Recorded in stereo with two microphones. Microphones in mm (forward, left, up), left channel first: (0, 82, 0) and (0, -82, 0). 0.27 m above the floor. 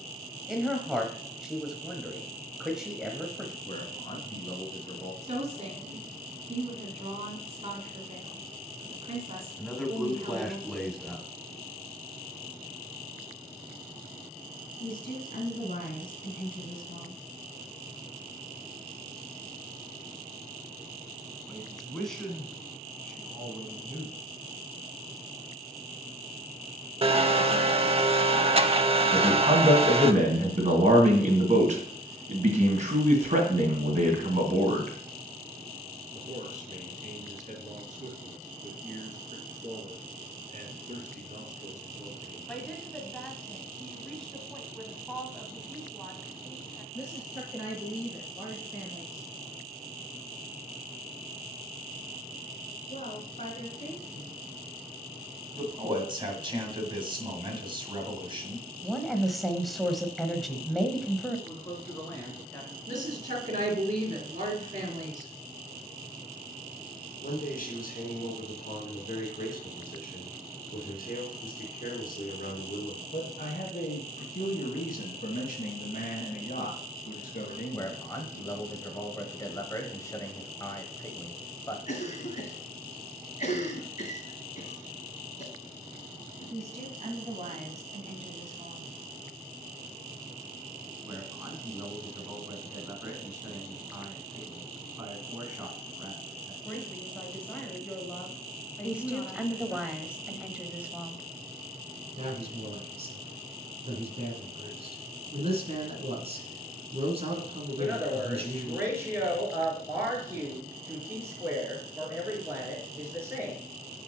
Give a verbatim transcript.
In her heart, she was wondering, could she ever forget? Whereupon he lowered his revolver. So saying, he would have drawn aside her veil. The princess, another blue flash blazed up. He stooped under the wires and entered the swamp. By intuition, she already knew. But the conduct of the men had been alarming in the boat. It became truly threatening when they had come aboard. The horse maintained his headlong swiftness, with ears pricked forward and thirsty nostrils engulfing it. By dint of advancing, he reached a point where the fog of the fuselage became transparent. Missus Tuck and I believe in large families. Well, by their faces. The poets have chanted this momentous revolution. One and the same source of energy may be converted. We're close to the land, so Captain. Missus Tuck and I believe in large families. One day she was hanging over the pond in a very graceful position, with her tail twisted carelessly around the willow. But I have a peculiar reason for mentioning the man in a yacht who discovered England. Whereupon he leveled his revolver at the dead leopard and shutting his eyes tightly. But he stooped under the wires and entered the swamp. Whereupon he leveled his revolver at the dead leopard and shutting his eyes tightly, fired four shots at random. Greatly as I desire your love, I he stooped under the wires and entered the swamp. Now he's more like himself, though he's badly bruised. When this man at once rose out upon the river. In other words, the ratio of r cubed to t squared for every planet is the same.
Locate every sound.
0.5 s a man speaking: 5° right (ahead or behind), 1.1 m
3.6 s a man speaking: 30° left (ahead or behind), 2.5 m
5.2 s a woman speaking: 40° right (ahead or behind), 2 m
9.6 s a man speaking: centre (ahead or behind), 1.7 m
14.8 s a woman speaking: 60° left (ahead or behind), 3 m
21.5 s a man speaking: 5° left (ahead or behind), 3 m
27.0 s a blender: 35° right (ahead or behind), 0.5 m
29.1 s a man speaking: 50° right (ahead or behind), 2.5 m
36.1 s a man speaking: 50° right (ahead or behind), 4 m
42.5 s a woman speaking: 5° left (ahead or behind), 1.3 m
46.9 s a woman speaking: 5° right (ahead or behind), 4.5 m
52.9 s a woman speaking: 45° left (ahead or behind), 3 m
55.5 s a man speaking: 30° right (ahead or behind), 1.8 m
58.8 s a woman speaking: centre (ahead or behind), 1.2 m
61.5 s a man speaking: 15° left (ahead or behind), 3.5 m
62.9 s a woman speaking: 55° right (ahead or behind), 3 m
67.2 s a man speaking: 55° left (ahead or behind), 2.5 m
73.1 s a man speaking: 60° left (ahead or behind), 1.9 m
77.7 s a man speaking: 20° left (ahead or behind), 1.2 m
81.9 s a cough: 50° left (ahead or behind), 2.5 m
86.5 s a woman speaking: 45° right (ahead or behind), 2 m
91.0 s a man speaking: 15° right (ahead or behind), 2.5 m
96.6 s a woman speaking: 10° left (ahead or behind), 1.5 m
98.8 s a woman speaking: 10° right (ahead or behind), 1.1 m
102.2 s a man speaking: 40° right (ahead or behind), 2.5 m
107.8 s a man speaking: 15° right (ahead or behind), 5 m